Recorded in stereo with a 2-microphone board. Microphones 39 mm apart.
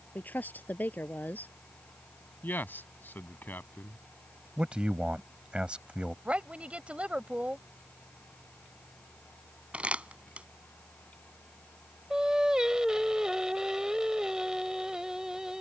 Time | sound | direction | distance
0.1 | a woman speaking | 45° left (ahead or behind) | ?
2.4 | a man speaking | 55° left (ahead or behind) | ?
4.6 | a man speaking | 30° right (ahead or behind) | ?
6.2 | a woman speaking | 35° right (ahead or behind) | ?
9.7 | crumpling | 35° right (ahead or behind) | ?
12.1 | singing | 15° right (ahead or behind) | ?